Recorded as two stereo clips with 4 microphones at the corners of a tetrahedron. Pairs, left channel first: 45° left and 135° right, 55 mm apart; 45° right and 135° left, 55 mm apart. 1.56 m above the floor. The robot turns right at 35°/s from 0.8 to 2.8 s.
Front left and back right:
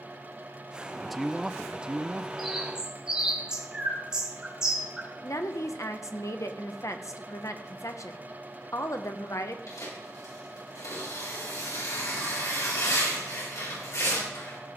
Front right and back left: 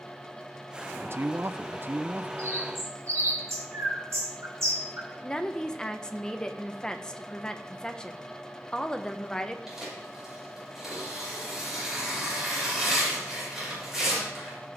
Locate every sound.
1.0 s a man speaking: 130° left, 0.5 m; by 2.3 s 175° left, 0.5 m
2.4 s a bird: 135° left, 2.0 m; by 5.1 s 150° left, 2.0 m
5.2 s a woman speaking: 30° left, 1.0 m
9.7 s tearing paper: 55° left, 6.5 m